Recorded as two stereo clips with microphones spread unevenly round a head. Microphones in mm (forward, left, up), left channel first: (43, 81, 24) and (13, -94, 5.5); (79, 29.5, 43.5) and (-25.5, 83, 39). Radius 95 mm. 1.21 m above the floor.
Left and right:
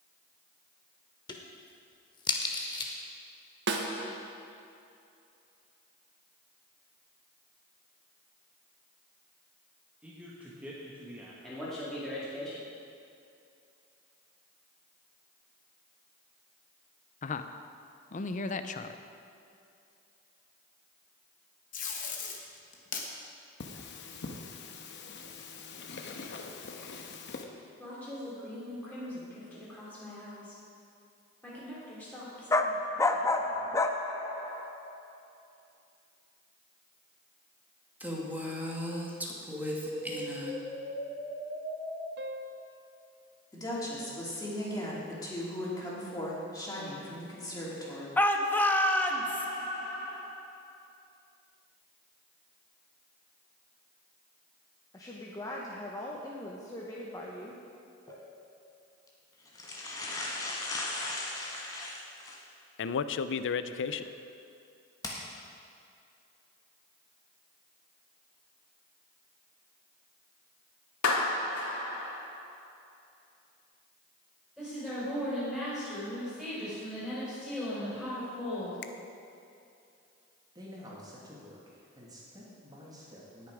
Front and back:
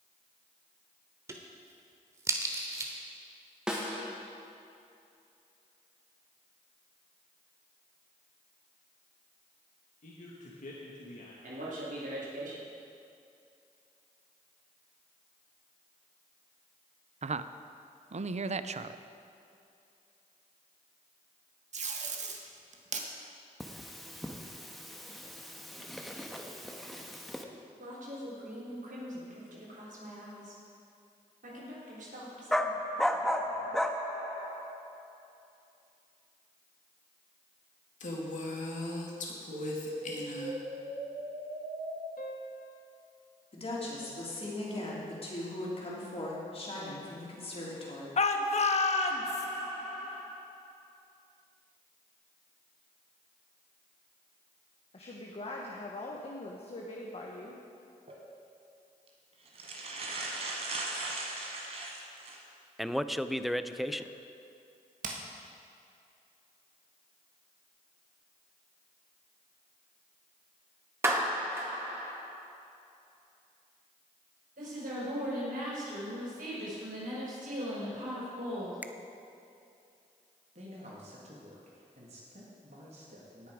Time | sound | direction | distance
1.3 | a crack | 105° left | 1.0 m
3.7 | a snare drum | 125° right | 1.2 m
10.0 | a man speaking | 15° right | 1.5 m
11.4 | a man speaking | 170° left | 2.5 m
17.2 | a man speaking | 135° left | 0.6 m
21.7 | tape being pulled | 135° left | 1.3 m
23.6 | cutlery clinking | 60° left | 1.0 m
27.8 | a woman speaking | 160° left | 3.5 m
32.5 | a dog barking | 50° left | 0.6 m
38.0 | a woman speaking | 20° right | 2.5 m
39.5 | an explosion | 165° left | 1.8 m
42.2 | a piano | 70° right | 0.9 m
43.5 | a woman speaking | 10° left | 3.5 m
48.2 | a shout | straight ahead | 1.3 m
54.9 | a woman speaking | 5° left | 1.2 m
58.1 | crumpling | 140° left | 1.5 m
62.8 | a man speaking | 65° left | 0.5 m
65.0 | hammering | 155° left | 1.3 m
71.0 | a clap | 85° left | 3 m
74.6 | a woman speaking | 165° left | 5 m
78.8 | a finger snap | 80° left | 0.6 m
80.5 | a man speaking | 170° right | 2.5 m